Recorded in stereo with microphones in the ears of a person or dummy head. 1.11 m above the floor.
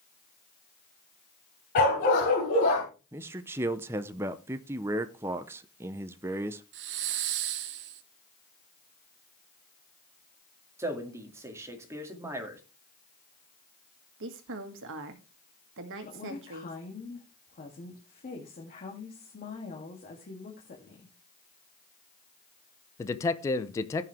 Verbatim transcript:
Mister Childs has about fifty rare clocks in his various... So indeed, say Shakespeare's admirers. These poems are the ninth century. What a kind, pleasant face, and how he smiles as he looks at me. The detective detect.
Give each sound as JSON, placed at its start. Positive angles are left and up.
{"t": 1.8, "sound": "a dog barking", "side_deg": 45, "distance_m": 4.5}
{"t": 3.1, "sound": "a man speaking", "side_deg": -10, "distance_m": 0.7}
{"t": 6.7, "sound": "a hiss", "side_deg": -60, "distance_m": 1.0}
{"t": 10.8, "sound": "a man speaking", "side_deg": -15, "distance_m": 2.0}
{"t": 14.2, "sound": "a woman speaking", "side_deg": -65, "distance_m": 1.8}
{"t": 16.1, "sound": "a woman speaking", "side_deg": 35, "distance_m": 2.5}
{"t": 23.0, "sound": "a man speaking", "side_deg": 15, "distance_m": 0.7}